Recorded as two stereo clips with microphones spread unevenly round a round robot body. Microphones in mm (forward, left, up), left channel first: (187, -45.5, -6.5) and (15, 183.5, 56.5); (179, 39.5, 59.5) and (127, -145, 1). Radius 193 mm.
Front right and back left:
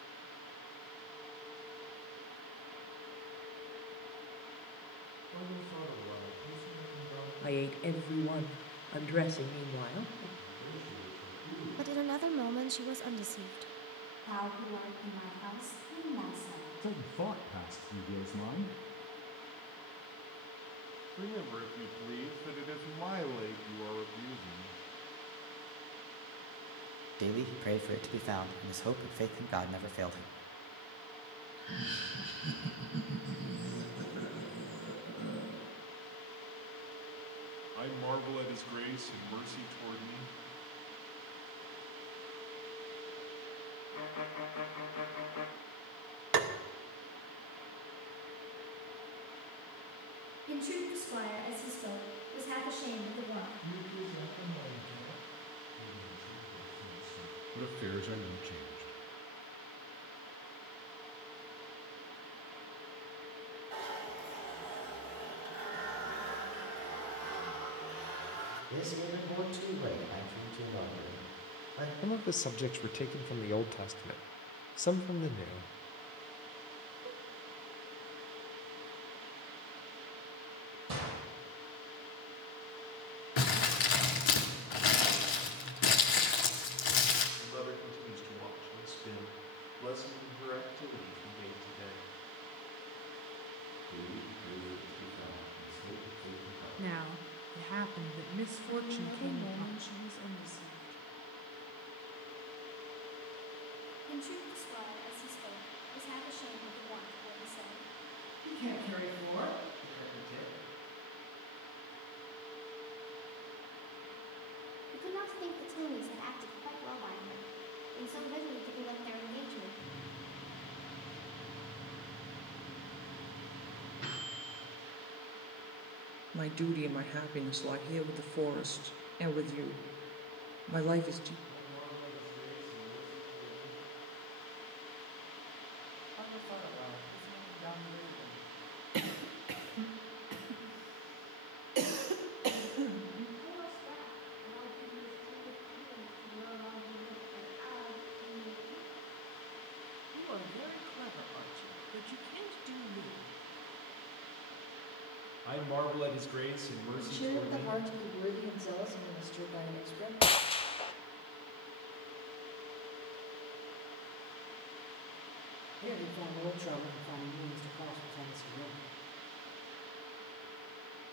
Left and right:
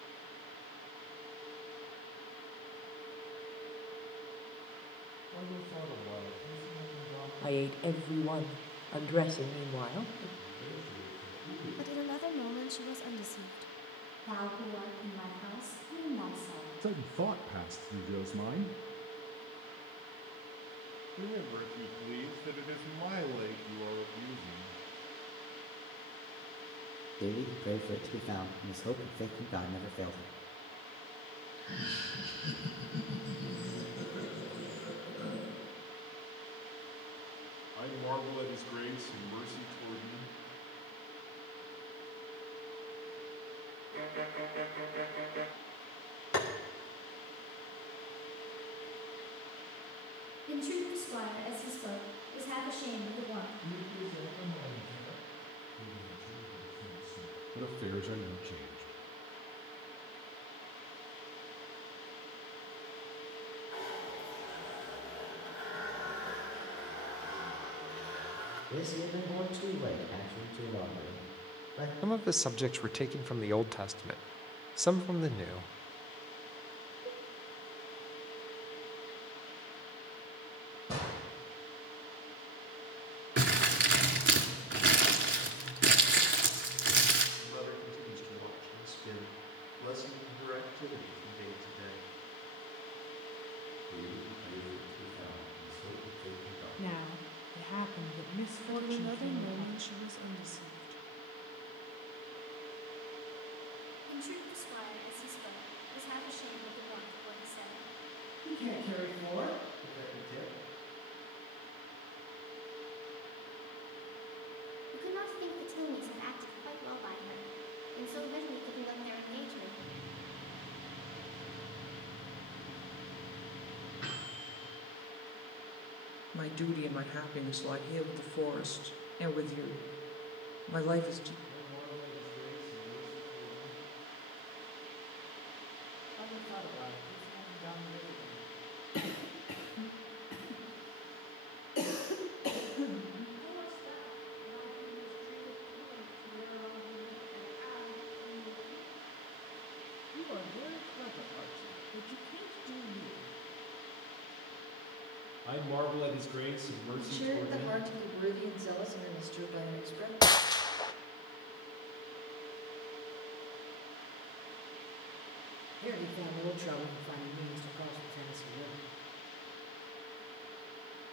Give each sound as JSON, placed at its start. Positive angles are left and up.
{"t": 5.3, "sound": "a man speaking", "azimuth_deg": 120, "distance_m": 4.0}
{"t": 7.4, "sound": "a woman speaking", "azimuth_deg": 5, "distance_m": 1.4}
{"t": 10.4, "sound": "a man speaking", "azimuth_deg": 140, "distance_m": 6.0}
{"t": 11.8, "sound": "a woman speaking", "azimuth_deg": 80, "distance_m": 0.6}
{"t": 14.3, "sound": "a woman speaking", "azimuth_deg": 160, "distance_m": 8.0}
{"t": 16.8, "sound": "a man speaking", "azimuth_deg": -95, "distance_m": 0.7}
{"t": 21.2, "sound": "a man speaking", "azimuth_deg": -140, "distance_m": 0.9}
{"t": 27.2, "sound": "a man speaking", "azimuth_deg": 150, "distance_m": 0.9}
{"t": 31.6, "sound": "laughter", "azimuth_deg": -160, "distance_m": 8.5}
{"t": 37.8, "sound": "a man speaking", "azimuth_deg": 115, "distance_m": 1.7}
{"t": 43.9, "sound": "a violin", "azimuth_deg": -70, "distance_m": 0.9}
{"t": 46.3, "sound": "tapping", "azimuth_deg": 120, "distance_m": 1.4}
{"t": 50.5, "sound": "a woman speaking", "azimuth_deg": -170, "distance_m": 3.0}
{"t": 53.6, "sound": "a man speaking", "azimuth_deg": 130, "distance_m": 6.0}
{"t": 57.5, "sound": "a man speaking", "azimuth_deg": -170, "distance_m": 0.9}
{"t": 63.7, "sound": "a zipper", "azimuth_deg": 135, "distance_m": 3.0}
{"t": 68.7, "sound": "a man speaking", "azimuth_deg": 180, "distance_m": 2.5}
{"t": 72.0, "sound": "a man speaking", "azimuth_deg": -45, "distance_m": 0.6}
{"t": 77.0, "sound": "a cowbell", "azimuth_deg": -175, "distance_m": 1.0}
{"t": 80.9, "sound": "a gunshot", "azimuth_deg": 165, "distance_m": 9.5}
{"t": 83.4, "sound": "crumpling", "azimuth_deg": -75, "distance_m": 2.0}
{"t": 87.4, "sound": "a man speaking", "azimuth_deg": -135, "distance_m": 7.0}
{"t": 93.9, "sound": "a man speaking", "azimuth_deg": 170, "distance_m": 5.5}
{"t": 96.8, "sound": "a woman speaking", "azimuth_deg": 120, "distance_m": 0.8}
{"t": 98.7, "sound": "a woman speaking", "azimuth_deg": -120, "distance_m": 1.0}
{"t": 104.1, "sound": "a woman speaking", "azimuth_deg": -125, "distance_m": 2.5}
{"t": 108.4, "sound": "a man speaking", "azimuth_deg": 175, "distance_m": 9.0}
{"t": 114.9, "sound": "a woman speaking", "azimuth_deg": -150, "distance_m": 2.5}
{"t": 119.8, "sound": "a microwave", "azimuth_deg": -160, "distance_m": 7.0}
{"t": 126.3, "sound": "a woman speaking", "azimuth_deg": 65, "distance_m": 1.4}
{"t": 131.5, "sound": "a man speaking", "azimuth_deg": -175, "distance_m": 5.5}
{"t": 136.2, "sound": "a man speaking", "azimuth_deg": 135, "distance_m": 2.5}
{"t": 138.9, "sound": "a cough", "azimuth_deg": 110, "distance_m": 1.4}
{"t": 143.4, "sound": "a woman speaking", "azimuth_deg": -110, "distance_m": 5.5}
{"t": 150.1, "sound": "a woman speaking", "azimuth_deg": 145, "distance_m": 1.6}
{"t": 155.4, "sound": "a man speaking", "azimuth_deg": 180, "distance_m": 3.0}
{"t": 157.0, "sound": "a woman speaking", "azimuth_deg": -125, "distance_m": 3.0}
{"t": 160.2, "sound": "a gunshot", "azimuth_deg": -10, "distance_m": 0.6}
{"t": 165.8, "sound": "a man speaking", "azimuth_deg": -130, "distance_m": 2.5}